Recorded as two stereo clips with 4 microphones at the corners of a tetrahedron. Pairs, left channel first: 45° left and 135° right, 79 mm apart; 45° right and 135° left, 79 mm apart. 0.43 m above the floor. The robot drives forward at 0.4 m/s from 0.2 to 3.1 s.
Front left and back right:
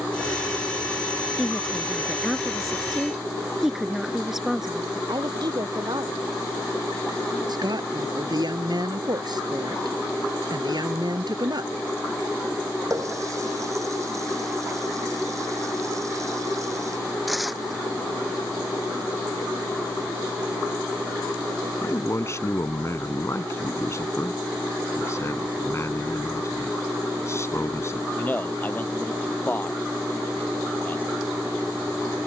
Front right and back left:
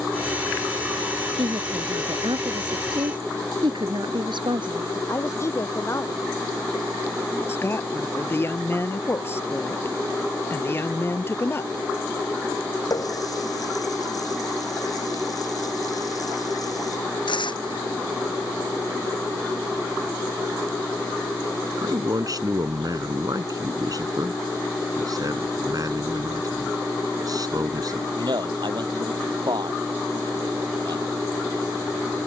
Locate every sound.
1.4 s a woman speaking: 135° left; by 5.0 s 140° left
5.1 s a woman speaking: 100° right
7.5 s a woman speaking: 105° right
12.9 s a running tap: 85° right
17.3 s tearing paper: 45° right
21.8 s a man speaking: 100° left
28.2 s a man speaking: 110° left